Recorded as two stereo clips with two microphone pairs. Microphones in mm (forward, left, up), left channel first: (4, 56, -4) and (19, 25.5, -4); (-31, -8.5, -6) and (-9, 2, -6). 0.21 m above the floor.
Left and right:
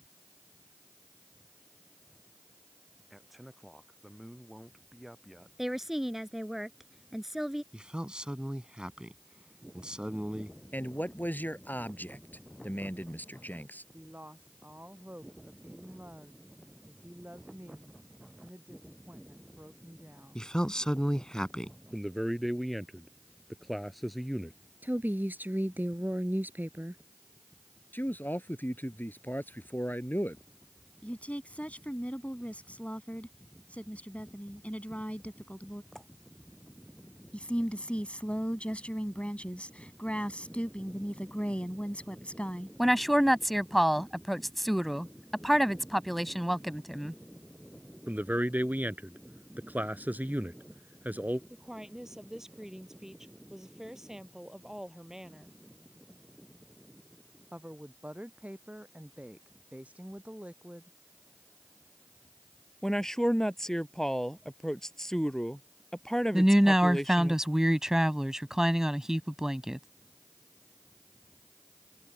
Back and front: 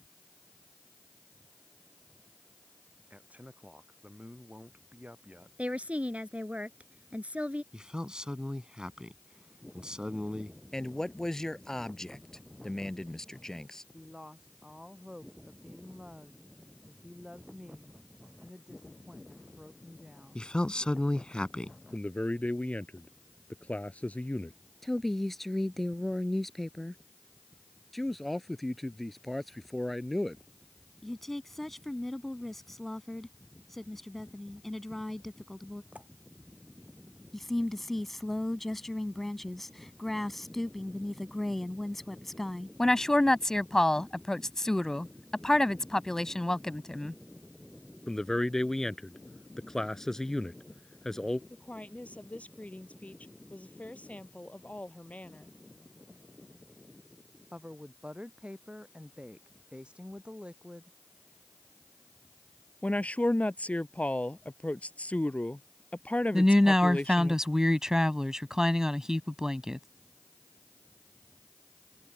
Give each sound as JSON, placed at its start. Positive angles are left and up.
{"t": 3.1, "sound": "a man speaking", "azimuth_deg": 20}
{"t": 5.6, "sound": "a woman speaking", "azimuth_deg": 15}
{"t": 7.7, "sound": "a man speaking", "azimuth_deg": -15}
{"t": 10.7, "sound": "a man speaking", "azimuth_deg": 135}
{"t": 13.9, "sound": "a woman speaking", "azimuth_deg": -35}
{"t": 20.4, "sound": "a man speaking", "azimuth_deg": 175}
{"t": 21.9, "sound": "a man speaking", "azimuth_deg": -160}
{"t": 24.8, "sound": "a woman speaking", "azimuth_deg": -75}
{"t": 27.9, "sound": "a man speaking", "azimuth_deg": 120}
{"t": 31.0, "sound": "a woman speaking", "azimuth_deg": 125}
{"t": 35.9, "sound": "a pop", "azimuth_deg": 35}
{"t": 37.3, "sound": "a woman speaking", "azimuth_deg": 130}
{"t": 42.8, "sound": "a woman speaking", "azimuth_deg": -165}
{"t": 48.1, "sound": "a man speaking", "azimuth_deg": -90}
{"t": 51.5, "sound": "a woman speaking", "azimuth_deg": -140}
{"t": 57.5, "sound": "a woman speaking", "azimuth_deg": -20}
{"t": 62.8, "sound": "a woman speaking", "azimuth_deg": -170}
{"t": 66.3, "sound": "a woman speaking", "azimuth_deg": -10}